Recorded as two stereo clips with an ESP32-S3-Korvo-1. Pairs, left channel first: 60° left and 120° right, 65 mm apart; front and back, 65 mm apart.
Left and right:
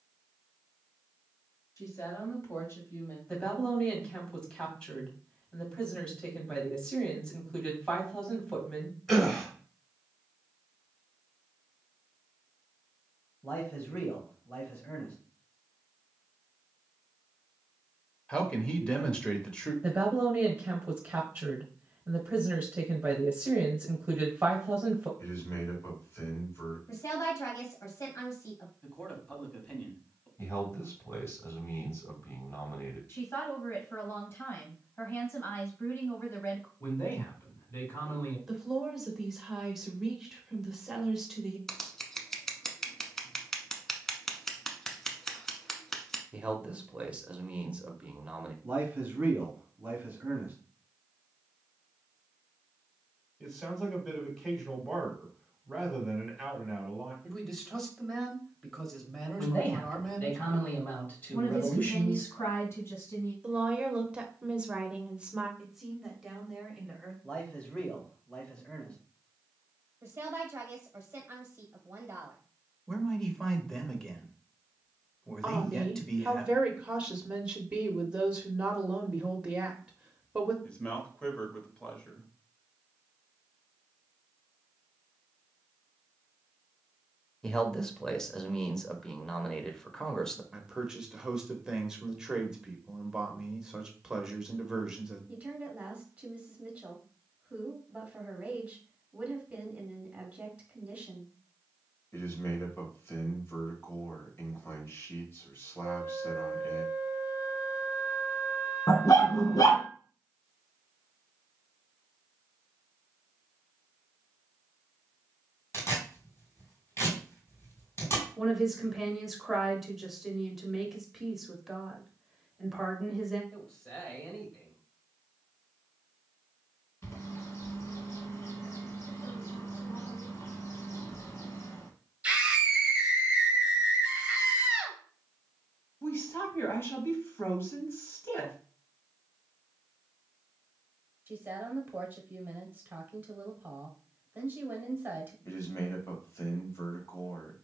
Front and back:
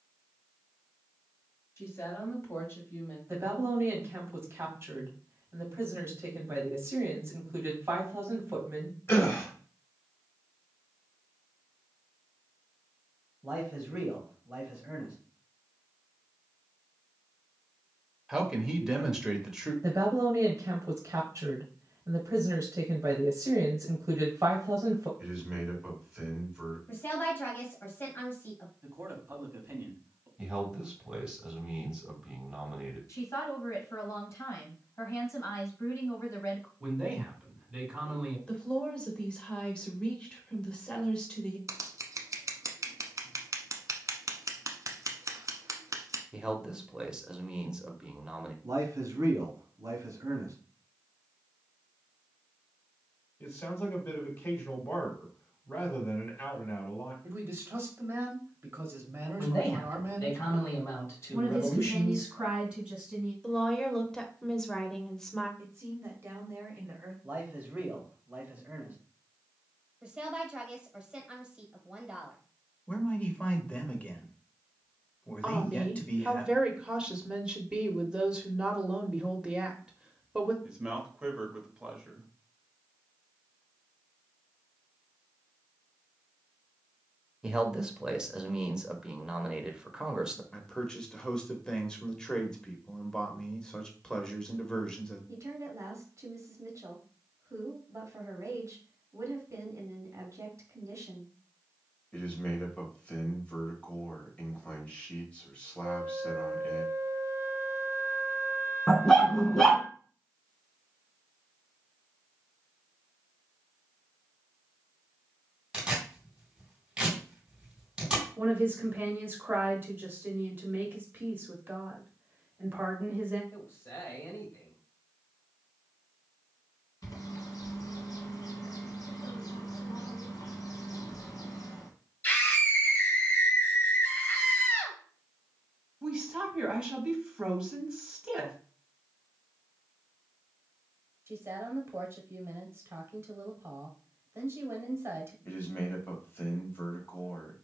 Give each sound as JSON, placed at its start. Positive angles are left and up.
{"t": 1.8, "sound": "a woman speaking", "azimuth_deg": 40, "distance_m": 2.5}
{"t": 3.3, "sound": "a woman speaking", "azimuth_deg": 135, "distance_m": 2.0}
{"t": 9.1, "sound": "a gasp", "azimuth_deg": -25, "distance_m": 1.8}
{"t": 13.4, "sound": "a man speaking", "azimuth_deg": 105, "distance_m": 1.4}
{"t": 18.3, "sound": "a man speaking", "azimuth_deg": 110, "distance_m": 0.9}
{"t": 19.8, "sound": "a woman speaking", "azimuth_deg": -170, "distance_m": 1.2}
{"t": 25.2, "sound": "a man speaking", "azimuth_deg": 100, "distance_m": 2.5}
{"t": 26.9, "sound": "a woman speaking", "azimuth_deg": 45, "distance_m": 1.5}
{"t": 28.8, "sound": "a man speaking", "azimuth_deg": 130, "distance_m": 1.7}
{"t": 30.4, "sound": "a man speaking", "azimuth_deg": 100, "distance_m": 3.0}
{"t": 33.1, "sound": "a woman speaking", "azimuth_deg": 20, "distance_m": 1.9}
{"t": 36.8, "sound": "a man speaking", "azimuth_deg": 100, "distance_m": 2.5}
{"t": 38.5, "sound": "a woman speaking", "azimuth_deg": -45, "distance_m": 1.3}
{"t": 41.7, "sound": "scissors", "azimuth_deg": 145, "distance_m": 0.8}
{"t": 46.3, "sound": "a man speaking", "azimuth_deg": -130, "distance_m": 0.8}
{"t": 48.6, "sound": "a man speaking", "azimuth_deg": 180, "distance_m": 1.6}
{"t": 53.4, "sound": "a man speaking", "azimuth_deg": -25, "distance_m": 1.6}
{"t": 57.2, "sound": "a man speaking", "azimuth_deg": 145, "distance_m": 1.4}
{"t": 59.4, "sound": "a man speaking", "azimuth_deg": 10, "distance_m": 1.9}
{"t": 61.3, "sound": "a woman speaking", "azimuth_deg": 100, "distance_m": 2.5}
{"t": 63.4, "sound": "a woman speaking", "azimuth_deg": -75, "distance_m": 0.9}
{"t": 65.6, "sound": "a woman speaking", "azimuth_deg": 160, "distance_m": 1.2}
{"t": 67.2, "sound": "a man speaking", "azimuth_deg": 125, "distance_m": 1.6}
{"t": 70.0, "sound": "a woman speaking", "azimuth_deg": -110, "distance_m": 1.1}
{"t": 72.9, "sound": "a man speaking", "azimuth_deg": -5, "distance_m": 0.9}
{"t": 75.4, "sound": "a woman speaking", "azimuth_deg": -130, "distance_m": 0.8}
{"t": 80.6, "sound": "a man speaking", "azimuth_deg": 115, "distance_m": 1.2}
{"t": 87.4, "sound": "a man speaking", "azimuth_deg": 125, "distance_m": 0.8}
{"t": 90.5, "sound": "a man speaking", "azimuth_deg": -60, "distance_m": 0.9}
{"t": 95.3, "sound": "a woman speaking", "azimuth_deg": 175, "distance_m": 1.8}
{"t": 102.1, "sound": "a man speaking", "azimuth_deg": 60, "distance_m": 1.6}
{"t": 105.8, "sound": "a flute", "azimuth_deg": -170, "distance_m": 1.0}
{"t": 108.9, "sound": "a dog barking", "azimuth_deg": 80, "distance_m": 1.1}
{"t": 115.7, "sound": "tearing paper", "azimuth_deg": 105, "distance_m": 2.5}
{"t": 118.4, "sound": "a woman speaking", "azimuth_deg": 160, "distance_m": 1.1}
{"t": 123.5, "sound": "a man speaking", "azimuth_deg": -10, "distance_m": 1.7}
{"t": 127.0, "sound": "a bird", "azimuth_deg": 20, "distance_m": 1.6}
{"t": 132.2, "sound": "a scream", "azimuth_deg": -55, "distance_m": 1.4}
{"t": 136.0, "sound": "a woman speaking", "azimuth_deg": 105, "distance_m": 1.7}
{"t": 141.3, "sound": "a woman speaking", "azimuth_deg": -165, "distance_m": 1.2}
{"t": 145.4, "sound": "a man speaking", "azimuth_deg": 40, "distance_m": 1.6}